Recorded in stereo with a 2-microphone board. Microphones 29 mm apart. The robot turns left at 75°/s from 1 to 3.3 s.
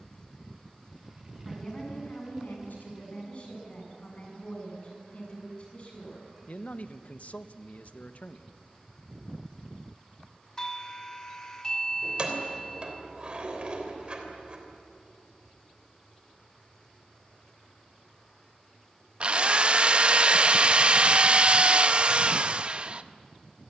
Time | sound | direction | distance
1.4 | a woman speaking | straight behind | 7.5 m
6.5 | a man speaking | 45° left (ahead or behind) | 0.9 m
10.6 | a doorbell | 15° left (ahead or behind) | 1.2 m
12.0 | keys jangling | 30° right (ahead or behind) | 3 m
19.2 | a drill | 35° right (ahead or behind) | 0.6 m